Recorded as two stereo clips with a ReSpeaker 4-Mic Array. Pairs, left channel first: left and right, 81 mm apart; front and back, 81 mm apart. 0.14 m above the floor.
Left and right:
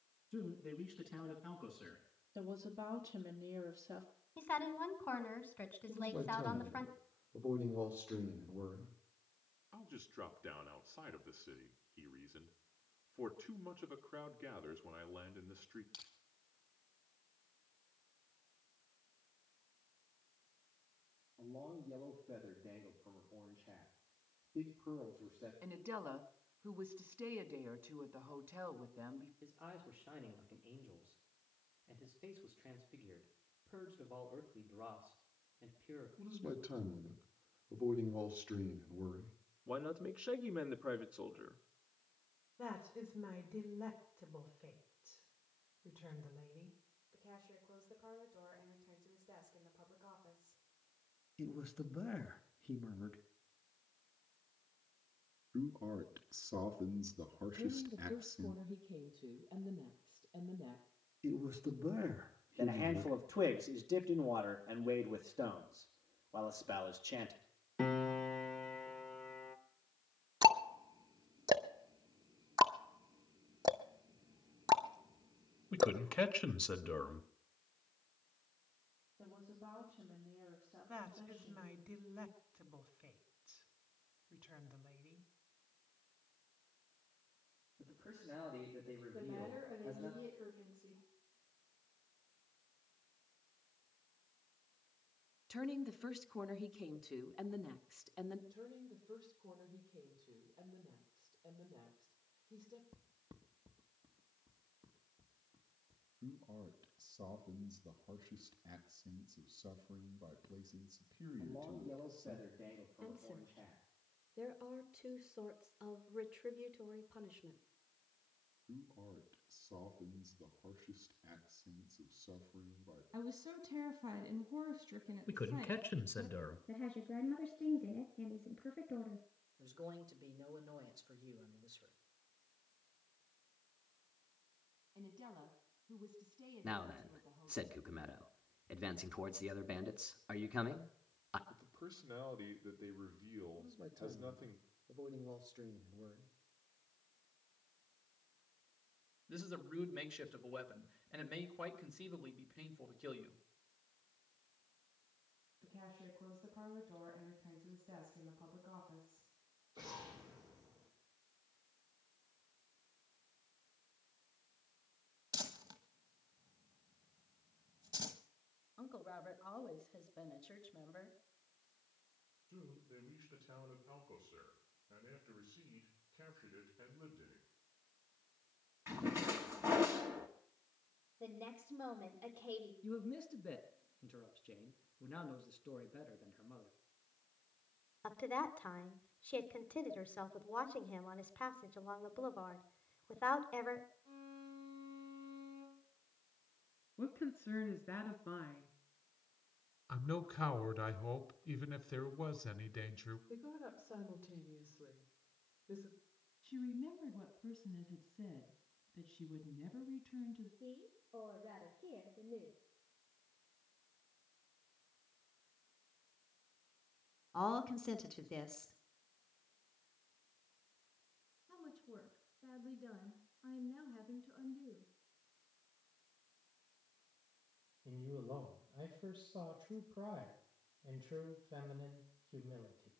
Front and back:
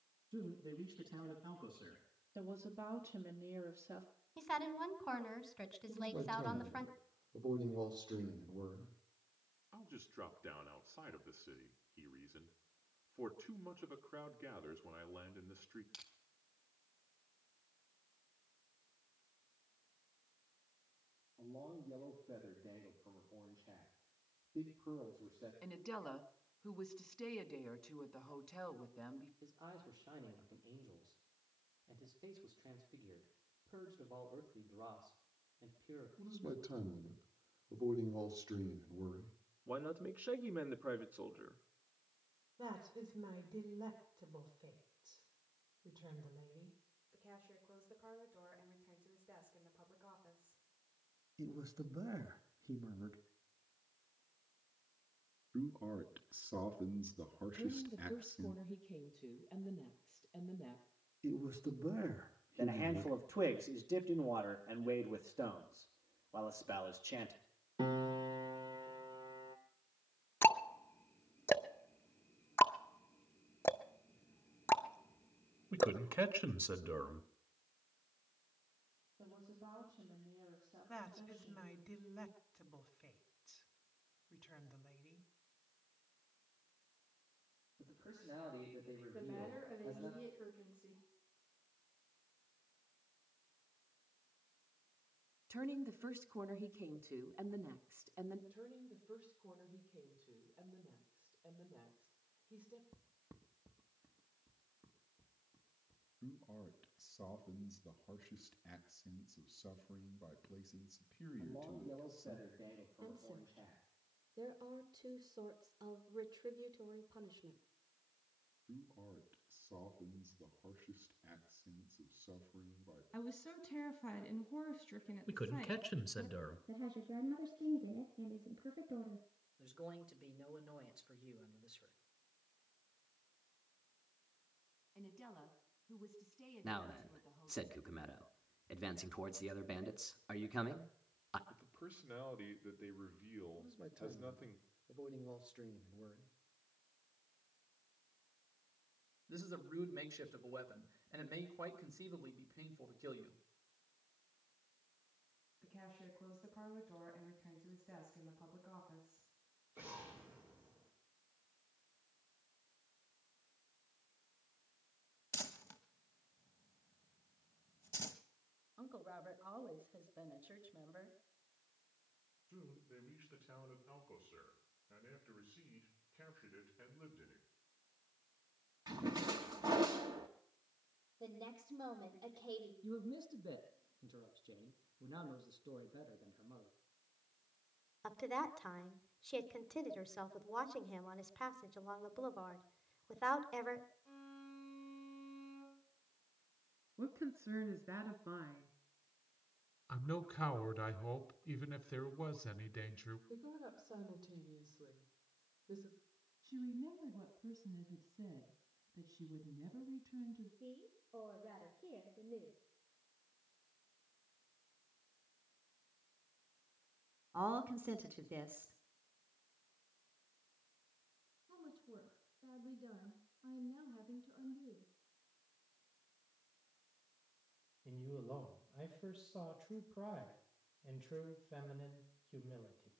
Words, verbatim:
Soon they reached the town of Alcocer. There was about him an air of self. He sat in one corner, stretched his legs out on the front, avoiding all strain and worry. I'll just drop down outside of the city, he reasoned, for too much of a crowd gathers when I land in the street. A long yellow feather dangled from her orange hat. Big pearls were set. And Adela, who was to stay a day or two at the hotel with them. His eyes were shining like an angel's, and his face was transfigured, purged of all earthly dross, and pure. What is my time limit? Avoiding all strain and worry. Why not make Shaggy Man the private soldier? That is my delectable fate, returned the lady. The cashier closed the parlor door and returned to his desk in the public office. It was the bear, he murmured. True art softens the harshest accent. The first corner he came to, and the next, and the next. It was the bear. Then a handful of twigs is dipped in water and weighed with stones, while a spell is chanted. We couldn't catch him, said Durham. There was about him an air of self. That is my delectable fate, returned the lady. But the personality that they reveal. The matter of immediate not... urgency. Turning the first corner he came to, and the next, and the... Turning the first corner he came to, and the next, and the next, he stepped... True art softens the harshest accents of suffering by placing superior to... A long yellow feather dangled from an orange hat. There are two sorts of retributory punishment. True art softens the harshest accents of suffering by... I was so terrified and horror-stricken at the sight. We couldn't catch him, said Durham. That has your grandmother's things in it and is in perfect order. There's going to be no annoyance for you under this roof. And Adela, who was to stay at... Now then, said Cucumetto, advancing towards the other bandits. Are you coming? I... But the personality that they reveal has nothing... Avoiding all strain and worry. This is a rude makeshift of a weapon, and it may quite conceivably be painful to kill you. The cashier closed the parlor door and returned to his desk in the public office. Uncle Robert always has been a church member. Soon they reached the town of Alcocer, and after a siege, captured it and lived in it. The next moment, a Katie... You have missed a bit, interrupts Jane, who now knows the story better than her mother. Up to that time, she had contented herself with watching him on his passage along the boulevard, without ever... What concern is that of mine? I'm no coward, I hope, even if there was any danger. They got up simultaneously. Missus She remembered what Percinet had said, that she would never return to see, or rather hear, the news. All consented to this. How much work, badly done, I am now having to undo. In you alone, I first saw true pride and true feminine humility.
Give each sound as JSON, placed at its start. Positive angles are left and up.
{"t": 0.3, "sound": "a man speaking", "azimuth_deg": -170, "distance_m": 9.0}
{"t": 2.4, "sound": "a woman speaking", "azimuth_deg": -130, "distance_m": 3.5}
{"t": 4.4, "sound": "a woman speaking", "azimuth_deg": 80, "distance_m": 1.3}
{"t": 5.9, "sound": "a man speaking", "azimuth_deg": -155, "distance_m": 4.5}
{"t": 9.7, "sound": "a man speaking", "azimuth_deg": -140, "distance_m": 1.7}
{"t": 15.9, "sound": "crushing", "azimuth_deg": -95, "distance_m": 2.0}
{"t": 21.4, "sound": "a man speaking", "azimuth_deg": -135, "distance_m": 5.0}
{"t": 25.6, "sound": "a woman speaking", "azimuth_deg": -75, "distance_m": 1.3}
{"t": 29.4, "sound": "a man speaking", "azimuth_deg": -155, "distance_m": 2.5}
{"t": 36.2, "sound": "a man speaking", "azimuth_deg": -150, "distance_m": 3.0}
{"t": 39.7, "sound": "a man speaking", "azimuth_deg": -145, "distance_m": 1.1}
{"t": 42.6, "sound": "a woman speaking", "azimuth_deg": -160, "distance_m": 5.0}
{"t": 47.1, "sound": "a woman speaking", "azimuth_deg": -110, "distance_m": 7.5}
{"t": 51.4, "sound": "a man speaking", "azimuth_deg": 175, "distance_m": 1.8}
{"t": 55.5, "sound": "a man speaking", "azimuth_deg": -120, "distance_m": 1.9}
{"t": 57.5, "sound": "a woman speaking", "azimuth_deg": -80, "distance_m": 5.0}
{"t": 61.2, "sound": "a man speaking", "azimuth_deg": -130, "distance_m": 2.5}
{"t": 62.6, "sound": "a man speaking", "azimuth_deg": -130, "distance_m": 3.0}
{"t": 67.8, "sound": "a piano", "azimuth_deg": 175, "distance_m": 1.3}
{"t": 70.4, "sound": "ticking", "azimuth_deg": -60, "distance_m": 0.5}
{"t": 75.7, "sound": "a man speaking", "azimuth_deg": 160, "distance_m": 1.3}
{"t": 79.2, "sound": "a woman speaking", "azimuth_deg": -145, "distance_m": 6.5}
{"t": 80.9, "sound": "a woman speaking", "azimuth_deg": -75, "distance_m": 1.6}
{"t": 87.8, "sound": "a man speaking", "azimuth_deg": -140, "distance_m": 8.0}
{"t": 89.1, "sound": "a woman speaking", "azimuth_deg": -105, "distance_m": 9.0}
{"t": 95.5, "sound": "a woman speaking", "azimuth_deg": -175, "distance_m": 1.2}
{"t": 98.5, "sound": "a woman speaking", "azimuth_deg": -110, "distance_m": 5.5}
{"t": 102.9, "sound": "footsteps", "azimuth_deg": -125, "distance_m": 1.4}
{"t": 106.2, "sound": "a man speaking", "azimuth_deg": -90, "distance_m": 2.5}
{"t": 111.4, "sound": "a man speaking", "azimuth_deg": -135, "distance_m": 6.5}
{"t": 113.0, "sound": "a woman speaking", "azimuth_deg": -165, "distance_m": 2.5}
{"t": 118.7, "sound": "a man speaking", "azimuth_deg": -120, "distance_m": 3.0}
{"t": 123.1, "sound": "a woman speaking", "azimuth_deg": -80, "distance_m": 2.5}
{"t": 125.3, "sound": "a man speaking", "azimuth_deg": 85, "distance_m": 1.4}
{"t": 126.7, "sound": "a woman speaking", "azimuth_deg": 170, "distance_m": 3.0}
{"t": 129.6, "sound": "a man speaking", "azimuth_deg": -100, "distance_m": 2.5}
{"t": 134.9, "sound": "a woman speaking", "azimuth_deg": -90, "distance_m": 4.0}
{"t": 136.6, "sound": "a man speaking", "azimuth_deg": -100, "distance_m": 1.0}
{"t": 141.5, "sound": "a man speaking", "azimuth_deg": -110, "distance_m": 2.5}
{"t": 143.6, "sound": "a man speaking", "azimuth_deg": -105, "distance_m": 2.0}
{"t": 149.3, "sound": "a man speaking", "azimuth_deg": -165, "distance_m": 2.0}
{"t": 155.6, "sound": "a woman speaking", "azimuth_deg": -95, "distance_m": 8.5}
{"t": 159.8, "sound": "an explosion", "azimuth_deg": -115, "distance_m": 5.0}
{"t": 165.3, "sound": "crumpling", "azimuth_deg": -60, "distance_m": 1.0}
{"t": 168.8, "sound": "a woman speaking", "azimuth_deg": 155, "distance_m": 1.4}
{"t": 172.5, "sound": "a man speaking", "azimuth_deg": -110, "distance_m": 8.5}
{"t": 178.9, "sound": "a splash", "azimuth_deg": -150, "distance_m": 2.0}
{"t": 181.2, "sound": "a woman speaking", "azimuth_deg": -155, "distance_m": 5.0}
{"t": 182.8, "sound": "a man speaking", "azimuth_deg": 175, "distance_m": 2.5}
{"t": 188.0, "sound": "a woman speaking", "azimuth_deg": 80, "distance_m": 1.0}
{"t": 194.1, "sound": "a violin", "azimuth_deg": -90, "distance_m": 5.0}
{"t": 197.0, "sound": "a woman speaking", "azimuth_deg": 150, "distance_m": 1.6}
{"t": 199.9, "sound": "a man speaking", "azimuth_deg": 30, "distance_m": 1.1}
{"t": 203.3, "sound": "a woman speaking", "azimuth_deg": -155, "distance_m": 6.5}
{"t": 206.4, "sound": "a woman speaking", "azimuth_deg": 170, "distance_m": 2.0}
{"t": 210.6, "sound": "a woman speaking", "azimuth_deg": -115, "distance_m": 4.0}
{"t": 217.3, "sound": "a woman speaking", "azimuth_deg": 165, "distance_m": 1.1}
{"t": 221.5, "sound": "a woman speaking", "azimuth_deg": -175, "distance_m": 6.0}
{"t": 227.8, "sound": "a man speaking", "azimuth_deg": -95, "distance_m": 3.5}